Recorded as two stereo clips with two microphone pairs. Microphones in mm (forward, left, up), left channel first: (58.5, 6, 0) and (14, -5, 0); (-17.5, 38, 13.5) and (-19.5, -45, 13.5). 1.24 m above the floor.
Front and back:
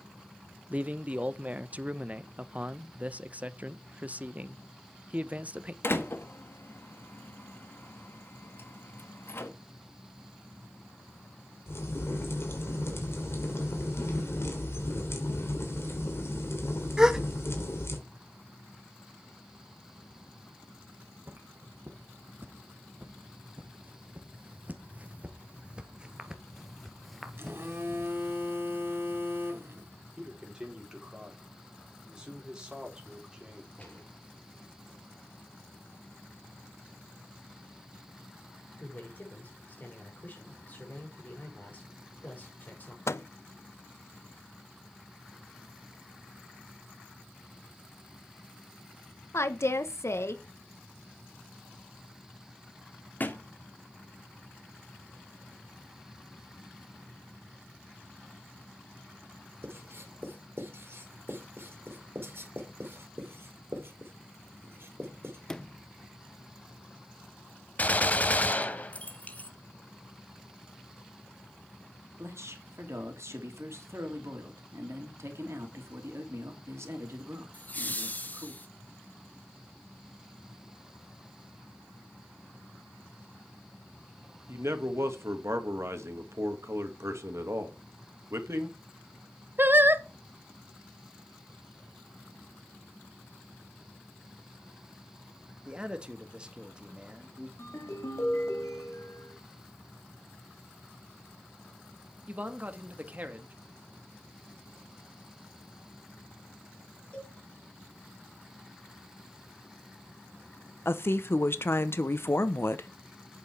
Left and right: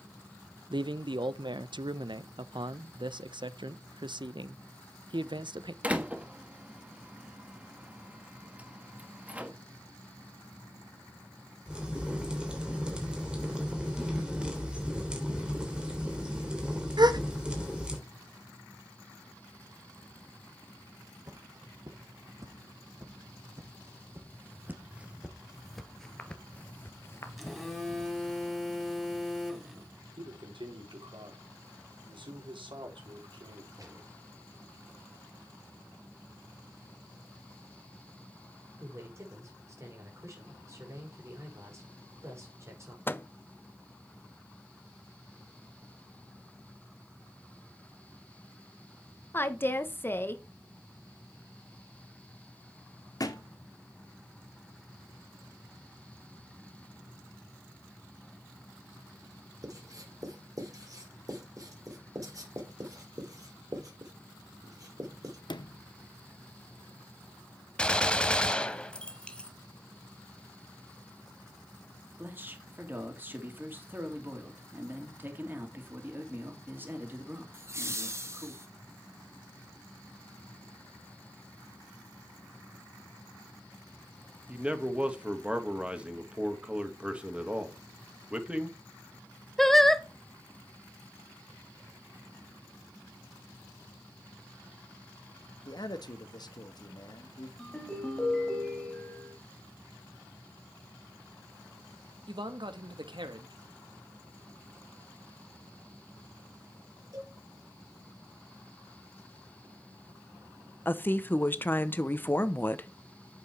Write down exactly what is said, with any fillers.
Leaving the old mare to ruminate upon this eccentric proceeding, he advanced a paint. Soon his sobs will change for me. Pretty Lady Tippins, standing on a cushion, surveying through the eyeglass, thus checks off. I dare say. Flesh for dogs should be first thoroughly boiled and then taken out before the oatmeal is added to the broth and left to cool. He never was for barbarizing a poor colored person at all. Whipping? The attitude of this guilty man. Yvonne got into the carriage. A thief who was trying to reform would.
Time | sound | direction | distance
0.7 | a man speaking | 110° right | 0.5 m
5.8 | a door slam | 20° right | 1.3 m
11.7 | a crack | 15° right | 3 m
17.0 | a gasp | 90° right | 1.0 m
20.9 | footsteps | 130° right | 3 m
27.4 | a phone buzzing | straight behind | 1.9 m
30.2 | a man speaking | 95° right | 3.5 m
33.8 | a gunshot | 50° right | 4.5 m
38.8 | a man speaking | 40° right | 5.5 m
43.1 | a microwave | 25° left | 0.6 m
49.3 | a woman speaking | 25° left | 1.0 m
53.2 | a thud | 50° left | 1.3 m
59.6 | writing | 135° right | 2.5 m
65.5 | a sliding door | 85° left | 0.8 m
67.8 | a gunshot | 20° left | 1.2 m
72.2 | a man speaking | 160° right | 2.5 m
77.5 | laughter | 40° right | 1.6 m
84.5 | a man speaking | 170° right | 1.9 m
89.6 | singing | 175° left | 0.8 m
95.7 | a man speaking | 120° left | 1.4 m
97.6 | a ringtone | 5° left | 3.5 m
102.3 | a man speaking | 110° right | 1.6 m
107.1 | a cowbell | 50° right | 4.5 m
110.8 | a woman speaking | 25° left | 0.9 m